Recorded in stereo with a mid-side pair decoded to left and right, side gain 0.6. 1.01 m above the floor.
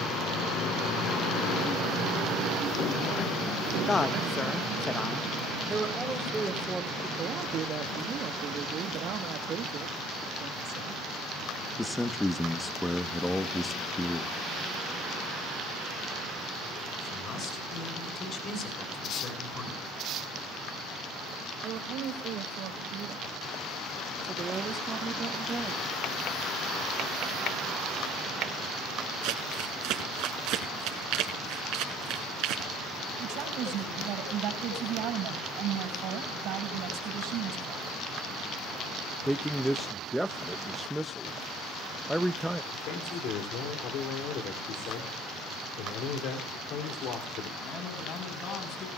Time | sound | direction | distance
3.9 | a man speaking | 20° left | 0.8 m
5.7 | a woman speaking | 15° right | 3.5 m
7.2 | a man speaking | 50° right | 1.4 m
11.8 | a man speaking | 5° left | 1.0 m
17.0 | a man speaking | 45° left | 9 m
21.6 | a woman speaking | 65° right | 4 m
24.2 | a woman speaking | 30° right | 1.6 m
29.2 | crumpling | 70° right | 3.5 m
33.2 | a woman speaking | 65° right | 5.5 m
39.2 | a man speaking | 5° right | 0.6 m
42.7 | a man speaking | 65° left | 2.5 m
47.6 | a man speaking | 55° left | 9 m